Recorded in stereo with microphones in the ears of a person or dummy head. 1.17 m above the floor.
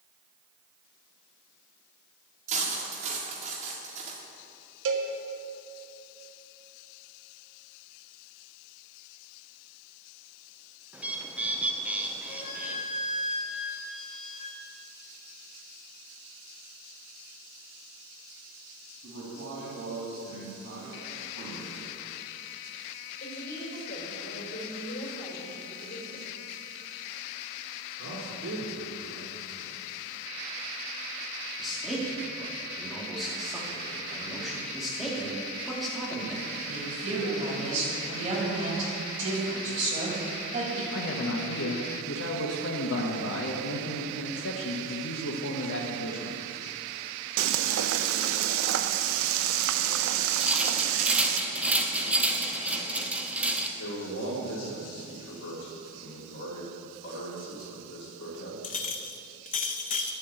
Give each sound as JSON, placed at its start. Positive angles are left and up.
{"t": 2.5, "sound": "cutlery clinking", "side_deg": -40, "distance_m": 1.6}
{"t": 4.8, "sound": "a cowbell", "side_deg": -70, "distance_m": 1.4}
{"t": 10.9, "sound": "a bird", "side_deg": -5, "distance_m": 0.6}
{"t": 12.3, "sound": "a flute", "side_deg": 45, "distance_m": 1.1}
{"t": 19.0, "sound": "a man speaking", "side_deg": -65, "distance_m": 3.0}
{"t": 23.2, "sound": "a woman speaking", "side_deg": 50, "distance_m": 4.5}
{"t": 28.0, "sound": "a man speaking", "side_deg": -75, "distance_m": 4.0}
{"t": 31.6, "sound": "a man speaking", "side_deg": 0, "distance_m": 2.0}
{"t": 36.6, "sound": "a woman speaking", "side_deg": -40, "distance_m": 4.5}
{"t": 40.9, "sound": "a man speaking", "side_deg": 70, "distance_m": 1.0}
{"t": 47.4, "sound": "frying", "side_deg": -75, "distance_m": 0.6}
{"t": 50.4, "sound": "a rattle", "side_deg": -5, "distance_m": 0.9}
{"t": 53.8, "sound": "a man speaking", "side_deg": 60, "distance_m": 2.5}
{"t": 58.6, "sound": "a clink", "side_deg": 45, "distance_m": 0.7}